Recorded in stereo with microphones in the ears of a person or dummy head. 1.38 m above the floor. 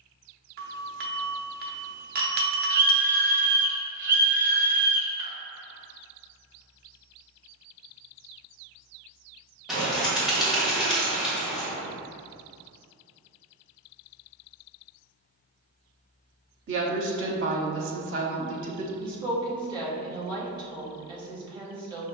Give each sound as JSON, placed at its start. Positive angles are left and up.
{"t": 0.6, "sound": "a doorbell", "side_deg": -45, "distance_m": 0.7}
{"t": 2.7, "sound": "a scream", "side_deg": -20, "distance_m": 1.3}
{"t": 9.7, "sound": "a bird", "side_deg": 0, "distance_m": 1.9}
{"t": 16.7, "sound": "a woman speaking", "side_deg": -60, "distance_m": 0.9}
{"t": 19.0, "sound": "a woman speaking", "side_deg": -25, "distance_m": 1.5}